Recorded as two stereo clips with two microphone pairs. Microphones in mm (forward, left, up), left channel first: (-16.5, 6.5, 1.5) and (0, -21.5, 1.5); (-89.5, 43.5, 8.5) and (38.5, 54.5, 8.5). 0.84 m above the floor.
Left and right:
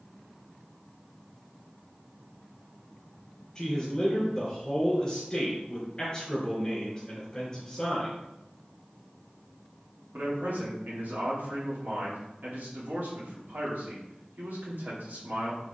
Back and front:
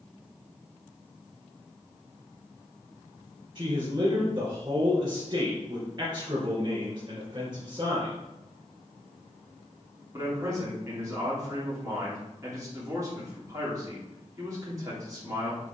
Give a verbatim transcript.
She has littered the whole estate with execrable names and offensive signs. But at present, in his odd frame of mind, and his divorcement from piracy, he was content to smile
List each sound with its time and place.
3.5 s a man speaking: 55° left, 3 m
10.1 s a man speaking: 60° right, 2.5 m